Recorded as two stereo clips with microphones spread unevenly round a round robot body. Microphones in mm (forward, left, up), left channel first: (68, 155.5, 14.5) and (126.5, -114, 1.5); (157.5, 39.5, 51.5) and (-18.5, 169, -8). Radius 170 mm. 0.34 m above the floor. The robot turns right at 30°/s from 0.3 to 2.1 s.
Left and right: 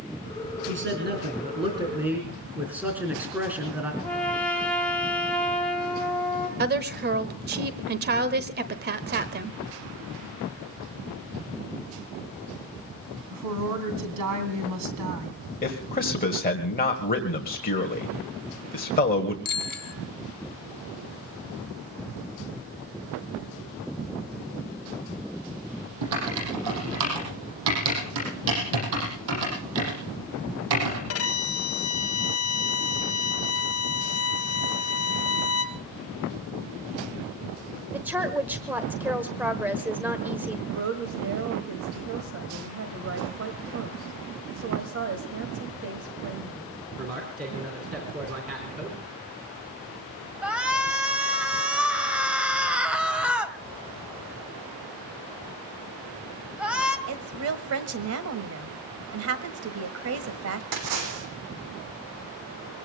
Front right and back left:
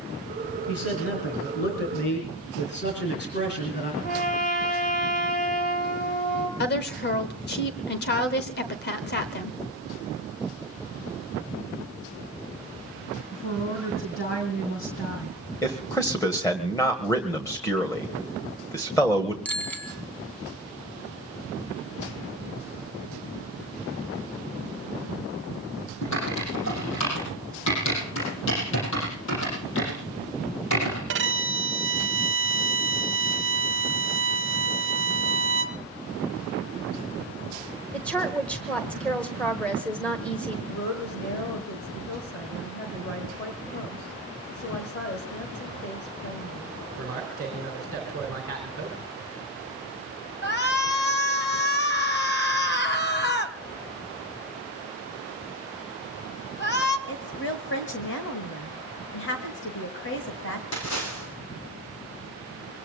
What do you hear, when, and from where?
0.7 s a man speaking: 35° right, 3.5 m; by 3.9 s 5° left, 3.5 m
4.0 s a trumpet: 15° left, 6 m
6.6 s a woman speaking: 75° right, 1.1 m
13.3 s a woman speaking: 105° right, 2.5 m
15.6 s a man speaking: 50° left, 1.7 m
19.4 s a bicycle bell: 50° left, 2 m
26.0 s typing on a keyboard: 95° right, 7.5 m
31.1 s a violin: 150° left, 0.8 m
37.9 s a woman speaking: 150° right, 1.3 m
40.7 s a woman speaking: 90° right, 1.7 m
47.0 s a man speaking: 140° right, 3.5 m
50.4 s a shout: 5° left, 2 m
57.1 s a woman speaking: 85° right, 1.5 m
60.7 s a splash: 80° right, 3.5 m